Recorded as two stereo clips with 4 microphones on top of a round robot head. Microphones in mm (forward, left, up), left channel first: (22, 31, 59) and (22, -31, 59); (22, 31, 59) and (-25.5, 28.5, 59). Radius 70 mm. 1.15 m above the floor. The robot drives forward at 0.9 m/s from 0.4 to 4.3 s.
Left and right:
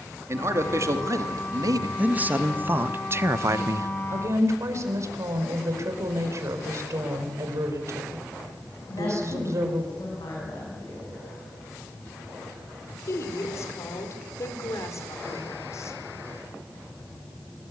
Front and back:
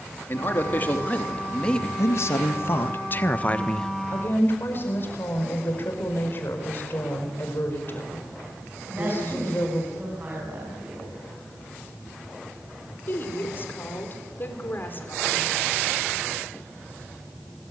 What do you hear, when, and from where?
0.3 s a man speaking: 45° right, 3 m; by 1.9 s 70° right, 2.5 m
2.0 s a man speaking: 25° right, 2 m; by 3.9 s 75° right, 1.1 m
4.1 s a woman speaking: 50° right, 5 m
8.9 s a woman speaking: 130° left, 8 m
13.1 s a woman speaking: 50° left, 5 m